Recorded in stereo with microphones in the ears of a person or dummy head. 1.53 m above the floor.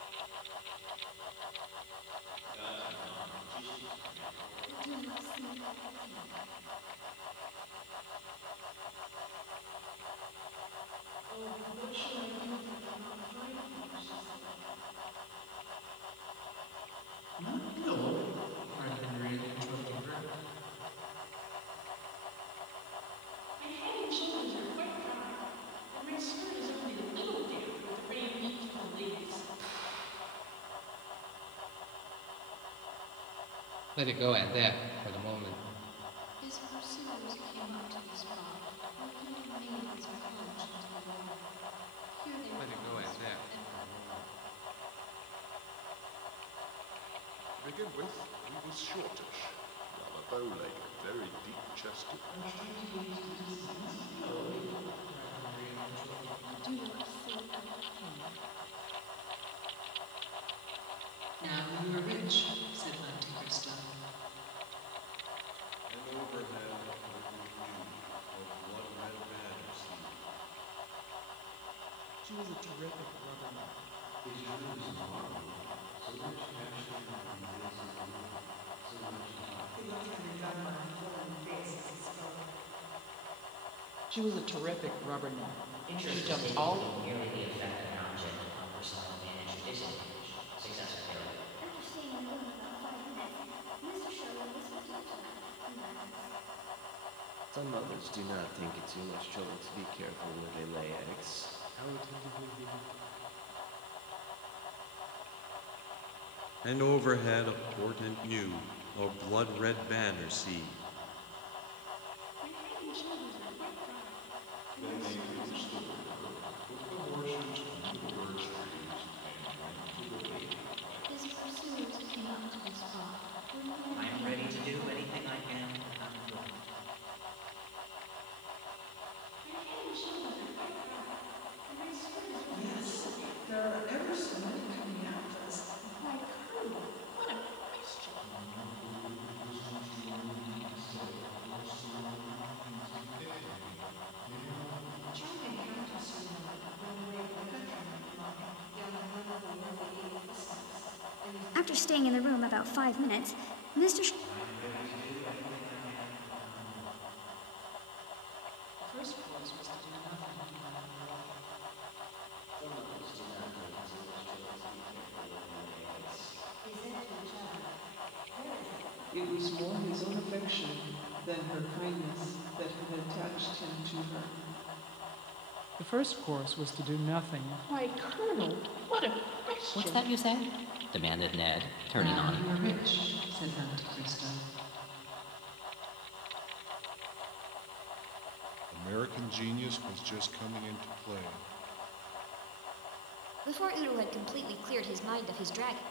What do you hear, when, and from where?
2.4 s a man speaking: 20° right (ahead or behind), 9.5 m; by 4.6 s 30° right (ahead or behind), 10 m
4.7 s a woman speaking: 70° left (ahead or behind), 3.5 m
11.3 s a woman speaking: 40° right (ahead or behind), 4.5 m
17.4 s a woman speaking: 85° left, 4 m
23.6 s a woman speaking: 85° right, 6 m
29.6 s an explosion: 65° right (ahead or behind), 2.5 m
34.0 s a man speaking: 30° right (ahead or behind), 1.1 m
36.4 s a woman speaking: 80° left, 4 m
42.6 s a man speaking: 65° left (ahead or behind), 1.1 m
47.6 s a man speaking: 70° right (ahead or behind), 1.2 m
52.3 s a woman speaking: 5° right (ahead or behind), 7 m
53.7 s a woman speaking: 60° left (ahead or behind), 4.5 m
56.5 s a woman speaking: 25° left (ahead or behind), 1.1 m
61.4 s a woman speaking: 65° right (ahead or behind), 4 m
65.9 s a man speaking: 60° left (ahead or behind), 2.5 m
72.2 s a woman speaking: 55° right (ahead or behind), 1.2 m
74.2 s a man speaking: 5° left (ahead or behind), 4 m
79.8 s a woman speaking: 55° right (ahead or behind), 4.5 m
84.1 s a woman speaking: 5° right (ahead or behind), 1.5 m
85.9 s a man speaking: 30° right (ahead or behind), 6.5 m
91.6 s a woman speaking: 35° right (ahead or behind), 3.5 m
97.5 s a man speaking: 45° right (ahead or behind), 0.9 m
101.8 s a man speaking: 75° right (ahead or behind), 1.1 m
106.6 s a man speaking: 55° left (ahead or behind), 0.8 m
112.4 s a woman speaking: 75° left (ahead or behind), 3 m
114.8 s a man speaking: 40° left (ahead or behind), 4 m
121.1 s a woman speaking: 75° right (ahead or behind), 2 m
123.9 s a man speaking: 55° right (ahead or behind), 3 m
129.4 s a woman speaking: 60° right (ahead or behind), 8.5 m
132.5 s a woman speaking: 50° left (ahead or behind), 3.5 m
136.0 s a woman speaking: 60° left (ahead or behind), 3.5 m
138.2 s a man speaking: 25° right (ahead or behind), 9.5 m
145.0 s a woman speaking: 25° right (ahead or behind), 4.5 m
151.6 s a woman speaking: 70° left (ahead or behind), 0.7 m
154.2 s a man speaking: 45° left (ahead or behind), 5 m
158.8 s a woman speaking: 70° right (ahead or behind), 3.5 m
162.6 s a man speaking: 35° left (ahead or behind), 5 m
166.6 s a woman speaking: 20° right (ahead or behind), 8.5 m
169.1 s a woman speaking: 15° right (ahead or behind), 2.5 m
175.8 s a woman speaking: 10° right (ahead or behind), 0.5 m
177.7 s a woman speaking: 5° right (ahead or behind), 1.3 m
179.8 s a man speaking: 30° left (ahead or behind), 0.9 m
182.0 s a woman speaking: 25° right (ahead or behind), 2.5 m
188.7 s a man speaking: 45° right (ahead or behind), 0.8 m
193.4 s a woman speaking: 80° right, 1.1 m